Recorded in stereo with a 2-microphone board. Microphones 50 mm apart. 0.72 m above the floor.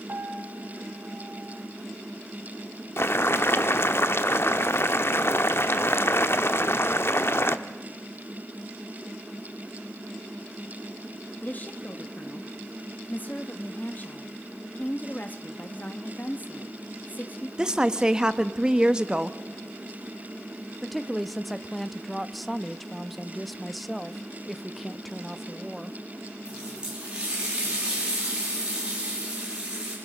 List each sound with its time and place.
0.1 s a piano: 60° right (ahead or behind), 2.5 m
3.0 s boiling: 55° left (ahead or behind), 0.8 m
11.4 s a woman speaking: 35° left (ahead or behind), 1.0 m
17.6 s a woman speaking: 15° right (ahead or behind), 0.7 m
20.8 s a woman speaking: 5° left (ahead or behind), 0.6 m
26.4 s a running tap: 15° right (ahead or behind), 8.5 m